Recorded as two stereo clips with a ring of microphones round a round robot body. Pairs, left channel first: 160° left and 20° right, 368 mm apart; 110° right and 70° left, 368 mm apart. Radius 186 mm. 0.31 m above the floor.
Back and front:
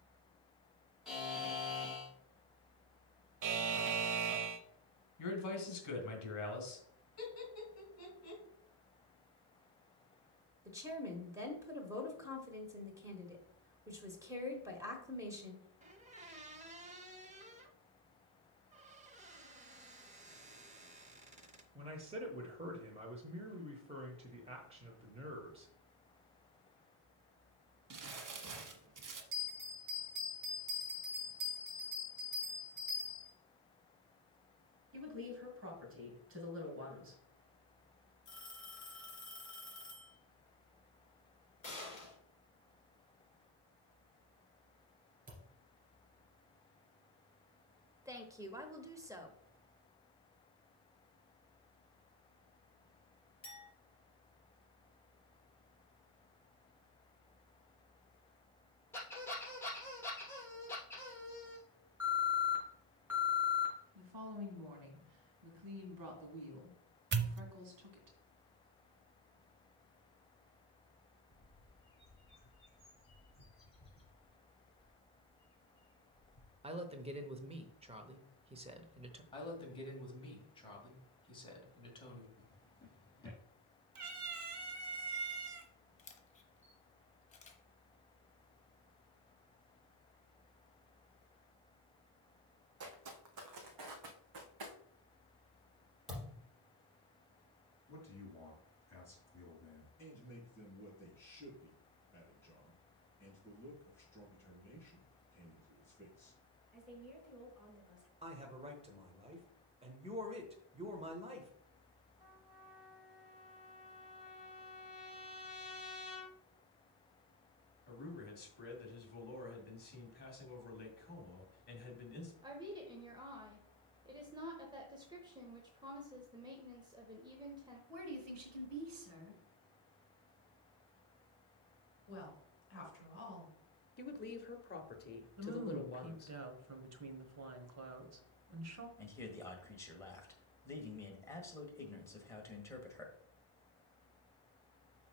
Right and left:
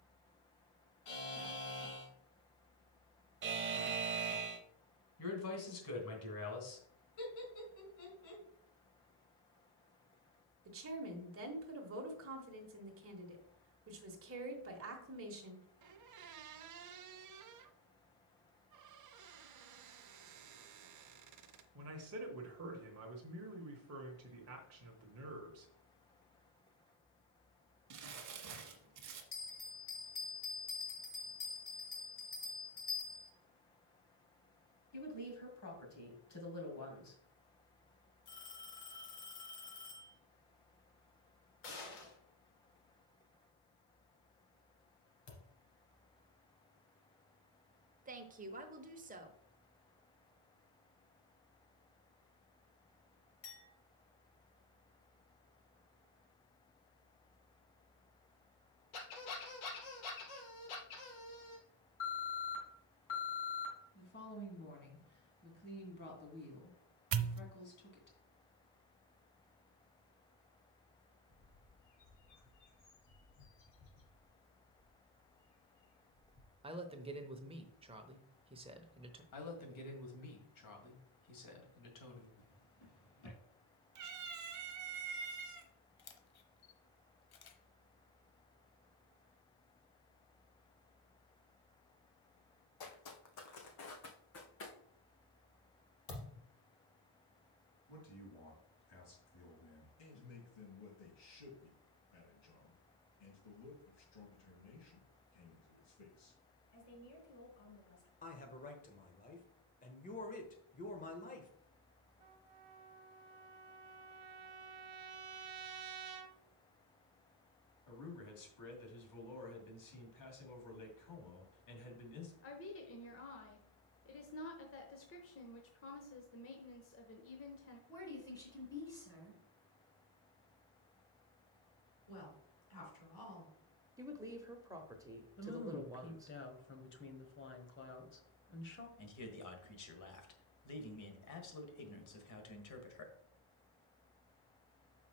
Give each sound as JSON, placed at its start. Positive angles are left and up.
{"t": 1.1, "sound": "a buzzer", "azimuth_deg": -110, "distance_m": 4.0}
{"t": 3.4, "sound": "a buzzer", "azimuth_deg": 10, "distance_m": 0.8}
{"t": 5.2, "sound": "a man speaking", "azimuth_deg": -160, "distance_m": 2.5}
{"t": 7.2, "sound": "laughter", "azimuth_deg": -155, "distance_m": 3.5}
{"t": 10.7, "sound": "a woman speaking", "azimuth_deg": 55, "distance_m": 1.3}
{"t": 15.8, "sound": "a squeak", "azimuth_deg": 45, "distance_m": 0.7}
{"t": 21.8, "sound": "a man speaking", "azimuth_deg": 45, "distance_m": 1.1}
{"t": 27.9, "sound": "crumpling", "azimuth_deg": 20, "distance_m": 1.2}
{"t": 29.3, "sound": "a bell", "azimuth_deg": -60, "distance_m": 3.0}
{"t": 34.9, "sound": "a woman speaking", "azimuth_deg": -75, "distance_m": 2.5}
{"t": 38.2, "sound": "a phone ringing", "azimuth_deg": -140, "distance_m": 3.0}
{"t": 41.6, "sound": "a gunshot", "azimuth_deg": -130, "distance_m": 4.0}
{"t": 45.3, "sound": "a thud", "azimuth_deg": -90, "distance_m": 2.0}
{"t": 48.0, "sound": "a woman speaking", "azimuth_deg": 45, "distance_m": 0.9}
{"t": 53.4, "sound": "a clink", "azimuth_deg": -125, "distance_m": 3.5}
{"t": 58.9, "sound": "a squeak", "azimuth_deg": -120, "distance_m": 2.0}
{"t": 62.0, "sound": "an alarm", "azimuth_deg": -105, "distance_m": 3.5}
{"t": 64.0, "sound": "a woman speaking", "azimuth_deg": -50, "distance_m": 2.5}
{"t": 67.1, "sound": "a pop", "azimuth_deg": 40, "distance_m": 0.6}
{"t": 71.3, "sound": "a bird", "azimuth_deg": -125, "distance_m": 4.5}
{"t": 76.6, "sound": "a woman speaking", "azimuth_deg": 20, "distance_m": 0.9}
{"t": 79.3, "sound": "a woman speaking", "azimuth_deg": -130, "distance_m": 2.5}
{"t": 82.4, "sound": "a drawer", "azimuth_deg": -120, "distance_m": 4.5}
{"t": 84.0, "sound": "a cat meowing", "azimuth_deg": 25, "distance_m": 1.6}
{"t": 86.0, "sound": "a camera shutter", "azimuth_deg": -130, "distance_m": 1.2}
{"t": 92.8, "sound": "footsteps", "azimuth_deg": -75, "distance_m": 1.3}
{"t": 96.1, "sound": "a thud", "azimuth_deg": -110, "distance_m": 4.5}
{"t": 97.9, "sound": "a man speaking", "azimuth_deg": -120, "distance_m": 5.0}
{"t": 100.0, "sound": "a man speaking", "azimuth_deg": -120, "distance_m": 4.0}
{"t": 106.7, "sound": "a woman speaking", "azimuth_deg": -110, "distance_m": 4.5}
{"t": 108.2, "sound": "a man speaking", "azimuth_deg": -75, "distance_m": 1.1}
{"t": 112.2, "sound": "a trumpet", "azimuth_deg": 65, "distance_m": 1.3}
{"t": 117.9, "sound": "a man speaking", "azimuth_deg": -140, "distance_m": 2.5}
{"t": 122.4, "sound": "a woman speaking", "azimuth_deg": -95, "distance_m": 1.0}
{"t": 127.9, "sound": "a woman speaking", "azimuth_deg": -30, "distance_m": 3.0}
{"t": 132.1, "sound": "a woman speaking", "azimuth_deg": -145, "distance_m": 4.0}
{"t": 134.0, "sound": "a woman speaking", "azimuth_deg": 140, "distance_m": 1.0}
{"t": 135.4, "sound": "a woman speaking", "azimuth_deg": -60, "distance_m": 1.4}
{"t": 139.0, "sound": "a man speaking", "azimuth_deg": -120, "distance_m": 1.5}